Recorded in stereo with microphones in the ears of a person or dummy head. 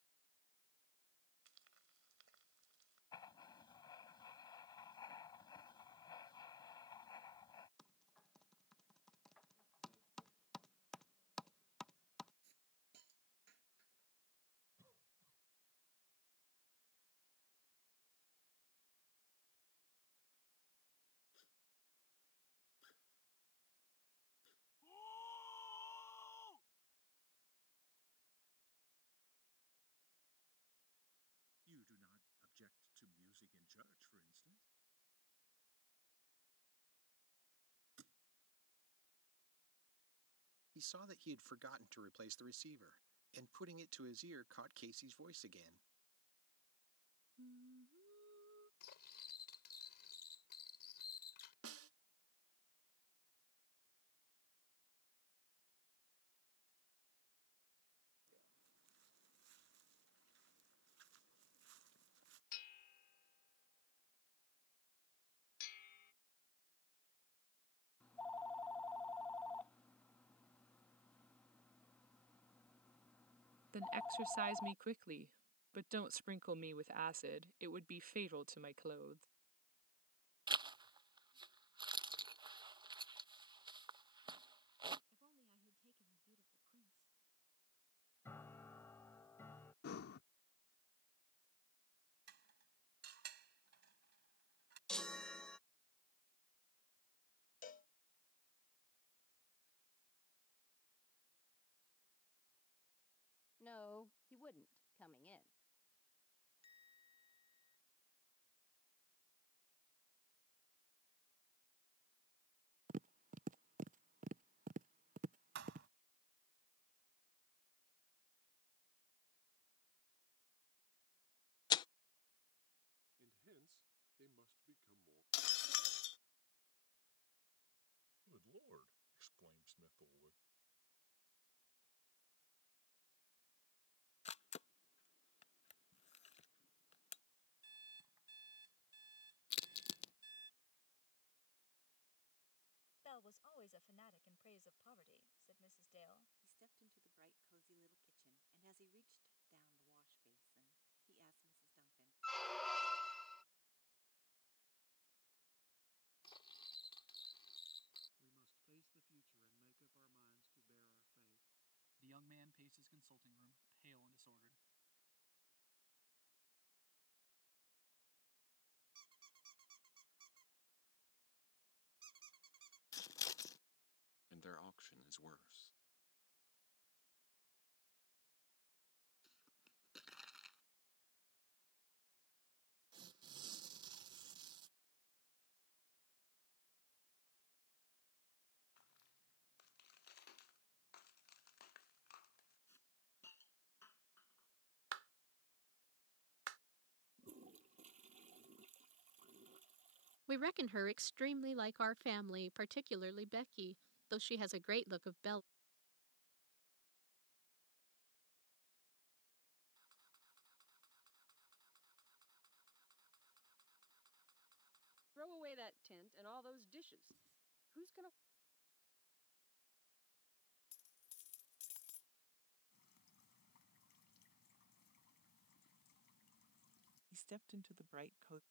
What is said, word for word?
You do not object to music in church, for instance? He saw that he had forgotten to replace the receiver, and putting it to his ear caught Casey's voice again. Then exorcise me quickly, but don't sprinkle me with acid. It would be fatal to my clothes. If only I had taken the beautiful prince. No, he wouldn't, coming in. And hence, they must become more... Good Lord, exclaimed Smith-Oldwick. Belle was always a fanatic in praise of poverty, said Missus Dale. He stepped into the bright, cozy little kitchen, and as he reached down the wash basin, he asked Missus Duncan, "We must face the future and make up our minds to bear our faith." The young man paced his consulting room, pale and disordered. And their auction is worse. We reckon her extremely like our family, particularly Becky, though she has a great look of Belle. Throw away that tent and all those dishes. Who's gonna... He stepped into the bright coat.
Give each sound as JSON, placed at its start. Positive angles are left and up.
{"t": 1.4, "sound": "frying", "side_deg": -85}
{"t": 3.1, "sound": "writing", "side_deg": 25}
{"t": 7.8, "sound": "typing on a keyboard", "side_deg": 0}
{"t": 12.4, "sound": "a hiss", "side_deg": -70}
{"t": 14.8, "sound": "a cough", "side_deg": -15}
{"t": 21.3, "sound": "a zipper", "side_deg": 90}
{"t": 24.8, "sound": "a scream", "side_deg": 15}
{"t": 31.7, "sound": "a man speaking", "side_deg": -80}
{"t": 38.0, "sound": "a thud", "side_deg": -80}
{"t": 40.8, "sound": "a man speaking", "side_deg": -85}
{"t": 47.4, "sound": "singing", "side_deg": -85}
{"t": 48.8, "sound": "cutlery clinking", "side_deg": 60}
{"t": 51.6, "sound": "a snare drum", "side_deg": -80}
{"t": 58.3, "sound": "footsteps", "side_deg": -70}
{"t": 62.5, "sound": "a bell", "side_deg": 55}
{"t": 68.0, "sound": "a phone ringing", "side_deg": 10}
{"t": 73.7, "sound": "a woman speaking", "side_deg": -50}
{"t": 80.5, "sound": "a zipper", "side_deg": -30}
{"t": 85.1, "sound": "a woman speaking", "side_deg": -40}
{"t": 88.2, "sound": "a piano", "side_deg": 15}
{"t": 89.8, "sound": "breathing", "side_deg": 60}
{"t": 92.3, "sound": "dishes clattering", "side_deg": -65}
{"t": 94.9, "sound": "a chime", "side_deg": 5}
{"t": 97.6, "sound": "a cowbell", "side_deg": 40}
{"t": 103.6, "sound": "a woman speaking", "side_deg": 10}
{"t": 106.6, "sound": "a bell", "side_deg": 30}
{"t": 112.9, "sound": "tapping", "side_deg": -40}
{"t": 115.5, "sound": "a thud", "side_deg": -65}
{"t": 121.7, "sound": "tearing paper", "side_deg": 30}
{"t": 123.2, "sound": "a man speaking", "side_deg": -65}
{"t": 125.3, "sound": "breaking glass", "side_deg": 65}
{"t": 128.3, "sound": "a man speaking", "side_deg": -80}
{"t": 134.2, "sound": "a camera shutter", "side_deg": 40}
{"t": 137.6, "sound": "an alarm clock", "side_deg": -25}
{"t": 139.5, "sound": "a crack", "side_deg": 40}
{"t": 143.0, "sound": "a woman speaking", "side_deg": 40}
{"t": 146.4, "sound": "a woman speaking", "side_deg": -55}
{"t": 152.2, "sound": "a squeak", "side_deg": 0}
{"t": 156.2, "sound": "cutlery clinking", "side_deg": 30}
{"t": 158.2, "sound": "a man speaking", "side_deg": -40}
{"t": 162.0, "sound": "a man speaking", "side_deg": -50}
{"t": 168.9, "sound": "a squeak", "side_deg": -30}
{"t": 172.9, "sound": "scissors", "side_deg": 20}
{"t": 174.3, "sound": "a man speaking", "side_deg": 75}
{"t": 179.2, "sound": "a pop", "side_deg": -5}
{"t": 182.9, "sound": "tearing paper", "side_deg": -25}
{"t": 188.8, "sound": "footsteps", "side_deg": 70}
{"t": 192.7, "sound": "a hiss", "side_deg": 15}
{"t": 194.9, "sound": "a clap", "side_deg": -80}
{"t": 197.2, "sound": "a toilet flushing", "side_deg": -45}
{"t": 200.3, "sound": "a woman speaking", "side_deg": -70}
{"t": 209.8, "sound": "a camera shutter", "side_deg": -25}
{"t": 215.2, "sound": "a woman speaking", "side_deg": -5}
{"t": 217.1, "sound": "writing", "side_deg": -75}
{"t": 220.7, "sound": "a dropped coin", "side_deg": 40}
{"t": 222.7, "sound": "dripping", "side_deg": 60}
{"t": 227.1, "sound": "a woman speaking", "side_deg": -45}